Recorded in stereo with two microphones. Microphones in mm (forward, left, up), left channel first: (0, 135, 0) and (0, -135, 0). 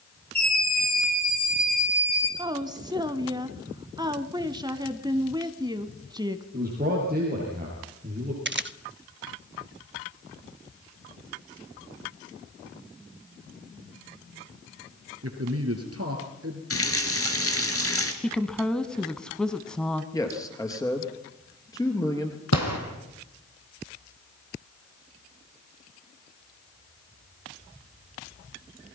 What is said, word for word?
Oh, Sylvia, I wish I had been with you, she ex- It was broad daylight now, and you looked. If the meat is tough, it. He composed his exquisite song. Yes, I said, two million.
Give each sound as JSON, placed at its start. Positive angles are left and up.
{"t": 0.3, "sound": "a scream", "side_deg": 35, "distance_m": 6.0}
{"t": 2.4, "sound": "a woman speaking", "side_deg": -15, "distance_m": 1.2}
{"t": 6.5, "sound": "a man speaking", "side_deg": -35, "distance_m": 5.5}
{"t": 8.4, "sound": "a camera shutter", "side_deg": -40, "distance_m": 0.6}
{"t": 15.2, "sound": "a man speaking", "side_deg": -60, "distance_m": 3.5}
{"t": 16.7, "sound": "a running tap", "side_deg": 55, "distance_m": 2.0}
{"t": 18.2, "sound": "a woman speaking", "side_deg": 5, "distance_m": 1.2}
{"t": 20.1, "sound": "a man speaking", "side_deg": 15, "distance_m": 3.5}
{"t": 22.5, "sound": "a gunshot", "side_deg": 75, "distance_m": 3.0}